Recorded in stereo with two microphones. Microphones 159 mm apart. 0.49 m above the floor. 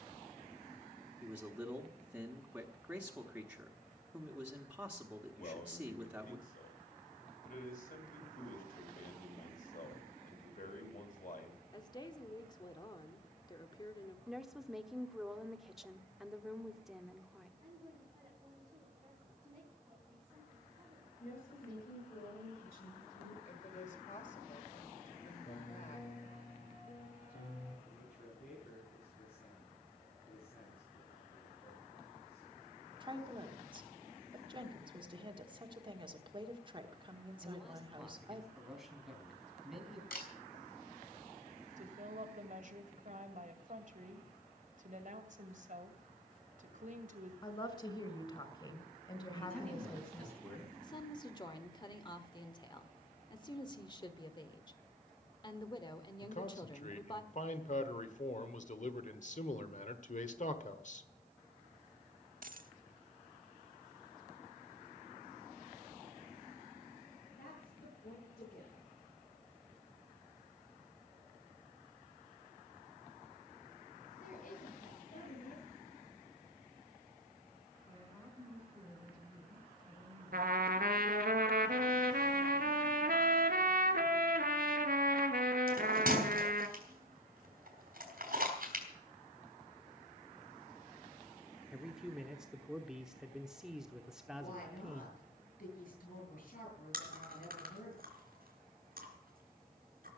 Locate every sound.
1.2 s a man speaking: 10° right (ahead or behind), 1.3 m
5.4 s a man speaking: 60° left (ahead or behind), 3 m
11.7 s a woman speaking: 25° left (ahead or behind), 1.1 m
14.3 s a woman speaking: 5° right (ahead or behind), 1.1 m
17.6 s a woman speaking: 30° right (ahead or behind), 3.5 m
21.2 s a woman speaking: 65° left (ahead or behind), 8 m
23.4 s a woman speaking: 55° left (ahead or behind), 2.5 m
25.5 s a piano: 60° left (ahead or behind), 4.5 m
27.9 s a man speaking: 70° left (ahead or behind), 4 m
33.0 s a woman speaking: 30° right (ahead or behind), 1.4 m
37.4 s a man speaking: 5° right (ahead or behind), 4 m
40.1 s a camera shutter: 70° left (ahead or behind), 3.5 m
41.8 s a woman speaking: 55° right (ahead or behind), 2 m
47.4 s a woman speaking: 30° left (ahead or behind), 2 m
49.3 s a man speaking: 5° left (ahead or behind), 5.5 m
50.8 s a woman speaking: 25° left (ahead or behind), 1.3 m
56.2 s a man speaking: 50° left (ahead or behind), 1.3 m
62.4 s a dropped coin: 60° right (ahead or behind), 0.7 m
67.4 s a woman speaking: 80° left, 7.5 m
74.2 s a woman speaking: 60° left (ahead or behind), 8.5 m
77.9 s a woman speaking: 15° left (ahead or behind), 5.5 m
80.3 s a trumpet: 70° right (ahead or behind), 1.4 m
85.7 s a bell: 60° right (ahead or behind), 4 m
91.7 s a man speaking: 5° right (ahead or behind), 1.0 m
94.4 s a woman speaking: 65° left (ahead or behind), 8.5 m
96.9 s chewing: 65° right (ahead or behind), 3.5 m